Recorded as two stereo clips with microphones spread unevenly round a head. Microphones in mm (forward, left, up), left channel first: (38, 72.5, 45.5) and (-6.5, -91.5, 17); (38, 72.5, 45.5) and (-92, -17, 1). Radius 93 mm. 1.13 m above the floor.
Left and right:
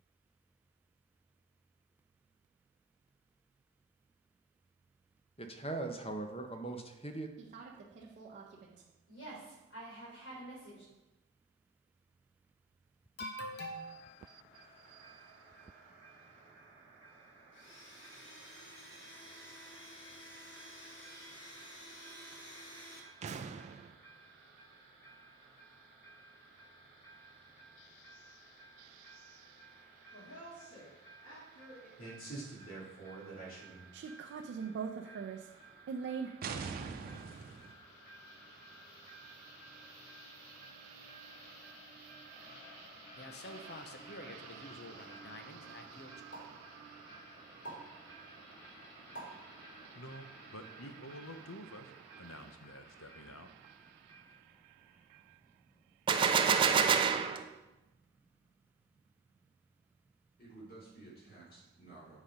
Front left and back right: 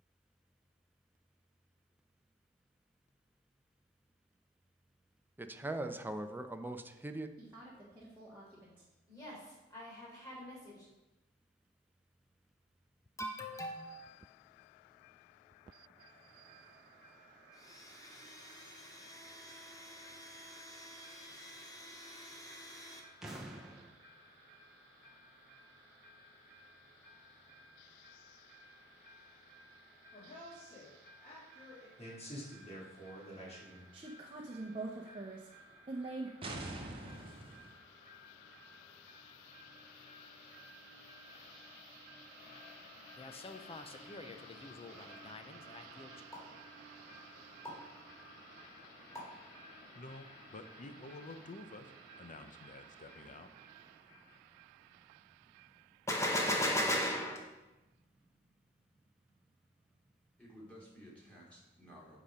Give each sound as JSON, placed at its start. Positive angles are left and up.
{"t": 5.4, "sound": "a man speaking", "azimuth_deg": 135, "distance_m": 0.7}
{"t": 7.4, "sound": "a woman speaking", "azimuth_deg": -70, "distance_m": 1.4}
{"t": 9.1, "sound": "a woman speaking", "azimuth_deg": 105, "distance_m": 3.5}
{"t": 13.2, "sound": "an alarm", "azimuth_deg": 110, "distance_m": 1.2}
{"t": 17.5, "sound": "a blender", "azimuth_deg": 100, "distance_m": 1.3}
{"t": 23.2, "sound": "an explosion", "azimuth_deg": -65, "distance_m": 0.8}
{"t": 30.1, "sound": "a woman speaking", "azimuth_deg": 90, "distance_m": 2.5}
{"t": 32.0, "sound": "a man speaking", "azimuth_deg": 90, "distance_m": 3.0}
{"t": 33.9, "sound": "a woman speaking", "azimuth_deg": -85, "distance_m": 0.7}
{"t": 36.4, "sound": "an explosion", "azimuth_deg": -100, "distance_m": 1.1}
{"t": 43.2, "sound": "a man speaking", "azimuth_deg": 95, "distance_m": 0.8}
{"t": 46.3, "sound": "a pop", "azimuth_deg": 110, "distance_m": 3.5}
{"t": 50.0, "sound": "a man speaking", "azimuth_deg": 80, "distance_m": 0.7}
{"t": 56.1, "sound": "a gunshot", "azimuth_deg": -45, "distance_m": 0.6}
{"t": 60.4, "sound": "a man speaking", "azimuth_deg": 115, "distance_m": 3.0}